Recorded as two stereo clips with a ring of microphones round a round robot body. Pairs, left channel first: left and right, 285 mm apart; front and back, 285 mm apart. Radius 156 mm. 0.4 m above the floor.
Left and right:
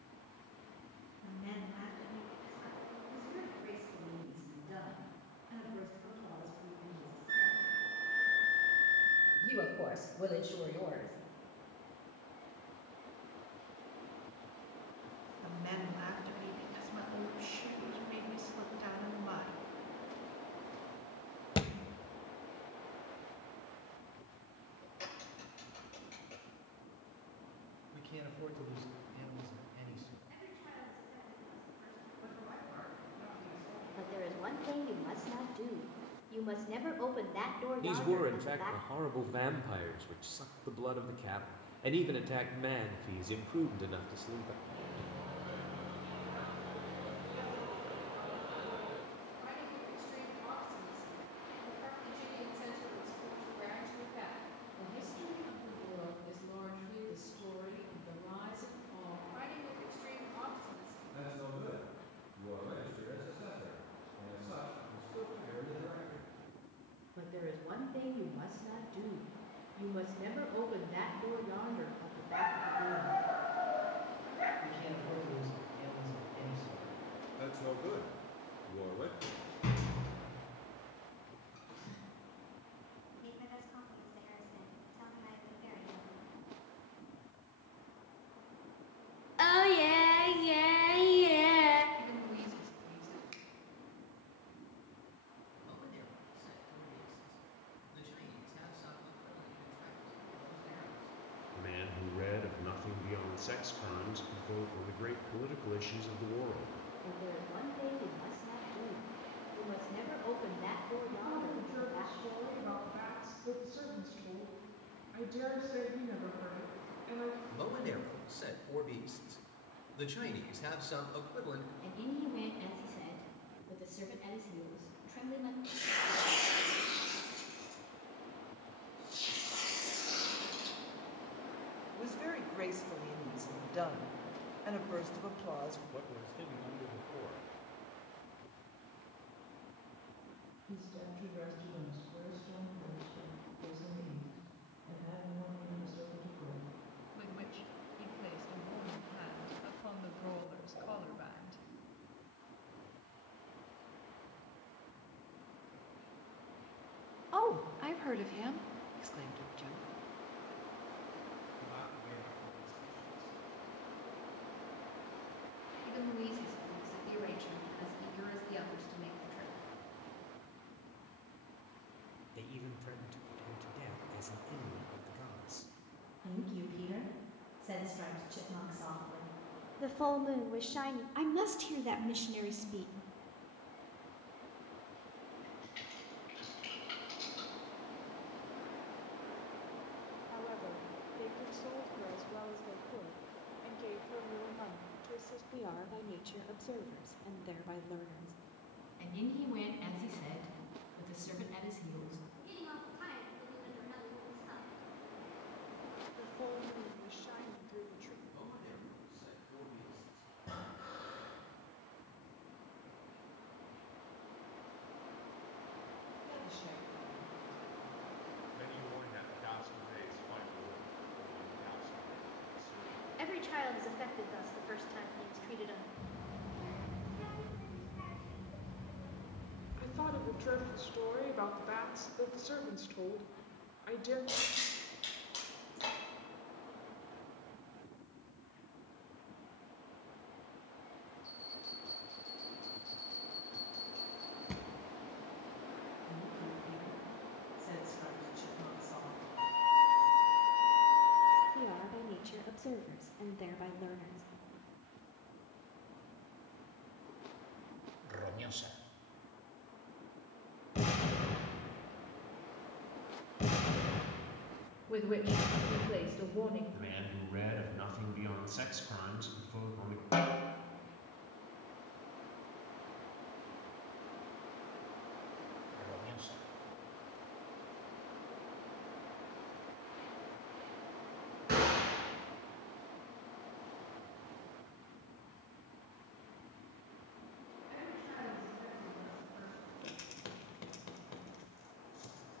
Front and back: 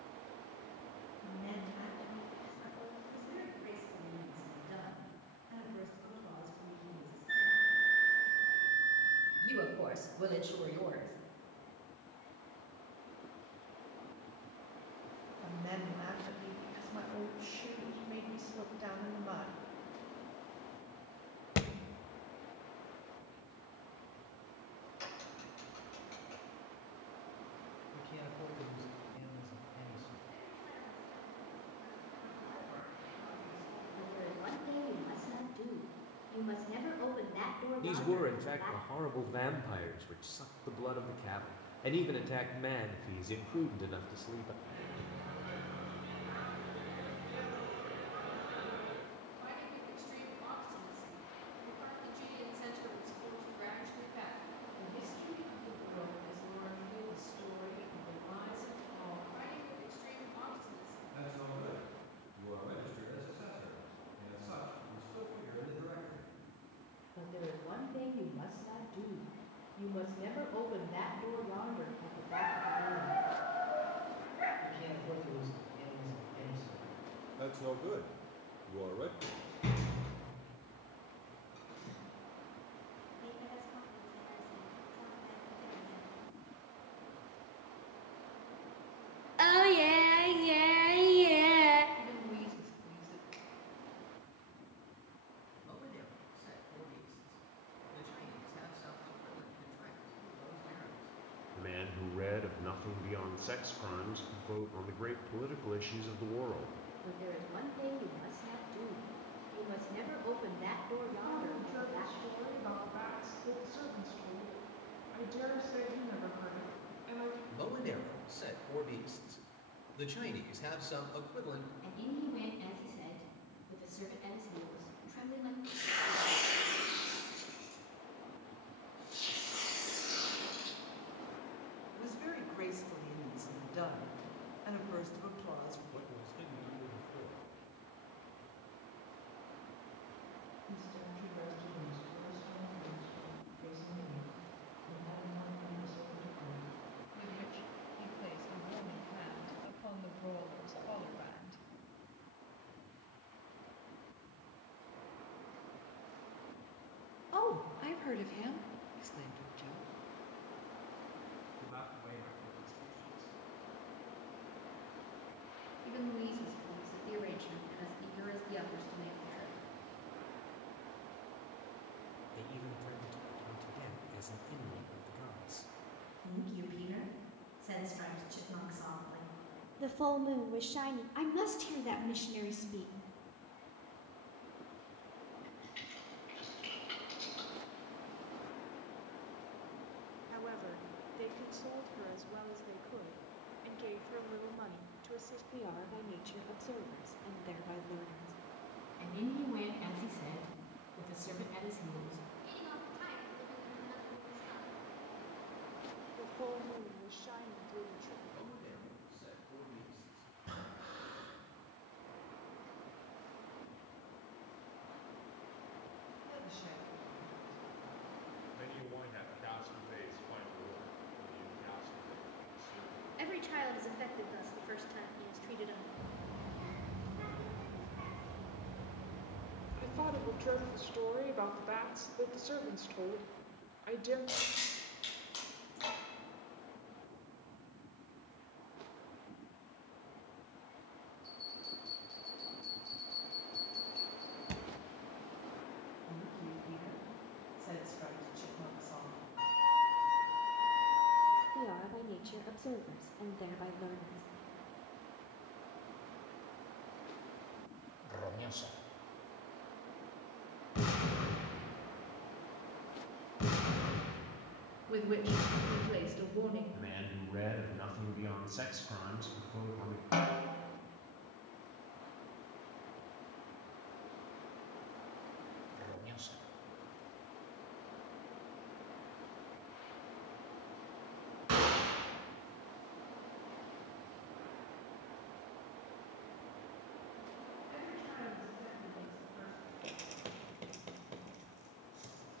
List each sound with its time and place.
1.2 s a woman speaking: 55° left, 5 m
3.0 s a woman speaking: 150° right, 5.5 m
7.3 s a flute: 90° right, 6.5 m
9.4 s a woman speaking: 170° left, 1.7 m
15.4 s a woman speaking: 105° right, 1.8 m
21.6 s a thud: 15° left, 0.7 m
24.8 s a crack: 25° left, 7.5 m
27.9 s a man speaking: 55° right, 1.9 m
30.3 s a woman speaking: 80° right, 4 m
32.2 s a man speaking: 140° right, 5.5 m
34.0 s a woman speaking: straight ahead, 1.6 m
37.8 s a man speaking: 50° right, 0.9 m
44.6 s a microwave: 155° right, 0.7 m
49.4 s a woman speaking: 165° right, 2.5 m
54.8 s a woman speaking: 25° left, 6 m
59.3 s a woman speaking: 5° right, 2.5 m
61.1 s a man speaking: 150° right, 4 m
67.2 s a woman speaking: 60° right, 1.4 m
72.3 s a dog barking: 20° left, 3.5 m
74.6 s a man speaking: 25° left, 7.5 m
77.4 s a man speaking: 120° left, 1.2 m
79.2 s a rattle: 50° left, 4 m
83.2 s a woman speaking: 70° left, 3 m
89.4 s singing: 130° left, 0.8 m
92.0 s a woman speaking: 95° right, 1.9 m
93.3 s a finger snap: 95° right, 1.7 m
95.6 s a man speaking: 80° left, 6.5 m
101.5 s a man speaking: 100° left, 1.0 m
107.0 s a woman speaking: 140° left, 1.2 m
111.0 s a woman speaking: 145° right, 1.9 m
117.5 s a man speaking: 50° left, 2.0 m
121.8 s a woman speaking: 25° left, 7.5 m
125.6 s tearing paper: 15° left, 8 m
131.9 s a woman speaking: 5° left, 2.0 m
135.9 s a man speaking: 5° left, 1.6 m
140.7 s a woman speaking: 150° right, 4 m
147.2 s a woman speaking: 55° left, 1.8 m
150.8 s a pop: 75° right, 6.5 m
157.3 s a woman speaking: 10° right, 1.0 m
161.6 s a man speaking: 100° left, 3 m
165.8 s a woman speaking: 50° left, 6.5 m
172.3 s a man speaking: 50° left, 1.2 m
176.2 s a woman speaking: 160° right, 6 m
179.8 s a woman speaking: 170° left, 0.8 m
181.2 s a woman speaking: 45° right, 1.0 m
185.4 s a crack: 65° left, 7.5 m
190.3 s a woman speaking: 160° left, 0.9 m
195.5 s a woman speaking: 35° left, 1.1 m
199.0 s a woman speaking: 80° left, 3.5 m
202.4 s a woman speaking: 175° right, 4 m
206.2 s a woman speaking: 115° left, 1.1 m
208.2 s a man speaking: 60° left, 6 m
210.4 s breathing: 165° left, 2 m
216.3 s a woman speaking: 20° left, 7.5 m
218.6 s a man speaking: 50° left, 3 m
223.2 s a woman speaking: 175° left, 1.5 m
226.0 s a child speaking: 175° left, 1.3 m
229.8 s a woman speaking: 130° left, 1.4 m
234.3 s crushing: 20° left, 5.5 m
241.2 s a bell: 35° left, 6 m
244.5 s a thud: straight behind, 1.0 m
246.1 s a woman speaking: 75° left, 7 m
249.4 s a flute: 20° left, 3.5 m
251.6 s a woman speaking: 55° left, 0.9 m
258.0 s a man speaking: 70° right, 1.2 m
260.8 s an explosion: 25° left, 1.9 m
264.9 s a woman speaking: 170° left, 1.7 m
266.7 s a man speaking: 100° right, 2 m
270.1 s a snare drum: 20° left, 4 m
275.7 s a man speaking: 170° right, 1.2 m
281.5 s a gunshot: 150° right, 2.5 m
287.7 s a woman speaking: 115° right, 6.5 m
289.7 s writing: 120° left, 1.7 m